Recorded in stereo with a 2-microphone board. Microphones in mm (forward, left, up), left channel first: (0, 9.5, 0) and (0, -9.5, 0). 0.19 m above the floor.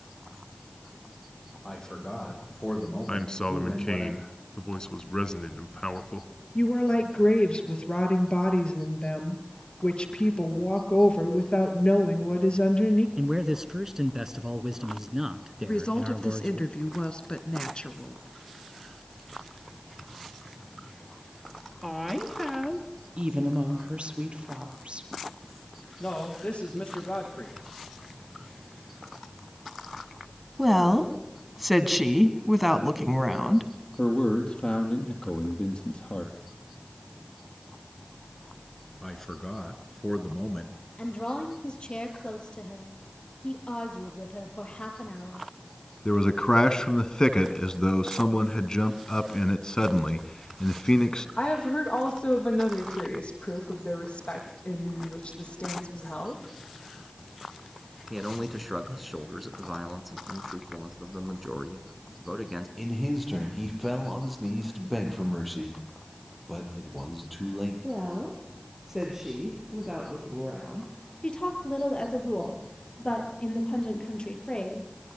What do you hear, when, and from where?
1.6 s a man speaking: 35° left (ahead or behind), 6.5 m
3.1 s a man speaking: 40° left (ahead or behind), 1.9 m
6.5 s a woman speaking: 65° left (ahead or behind), 4.5 m
13.2 s a man speaking: 20° right (ahead or behind), 1.9 m
15.6 s a woman speaking: 55° left (ahead or behind), 1.8 m
21.8 s a woman speaking: centre (ahead or behind), 2.5 m
23.2 s a woman speaking: 75° right (ahead or behind), 5.5 m
26.0 s a man speaking: 85° left, 9.5 m
30.6 s a woman speaking: centre (ahead or behind), 1.8 m
34.0 s a man speaking: 60° left (ahead or behind), 4 m
39.0 s a man speaking: 20° left (ahead or behind), 2 m
41.0 s a woman speaking: 65° left (ahead or behind), 4 m
46.0 s a man speaking: 40° left (ahead or behind), 1.5 m
51.4 s a woman speaking: 80° left, 7 m
58.1 s a man speaking: centre (ahead or behind), 2.5 m
62.8 s a man speaking: centre (ahead or behind), 5.5 m
67.8 s a woman speaking: 20° right (ahead or behind), 5 m
71.2 s a woman speaking: 55° left (ahead or behind), 5 m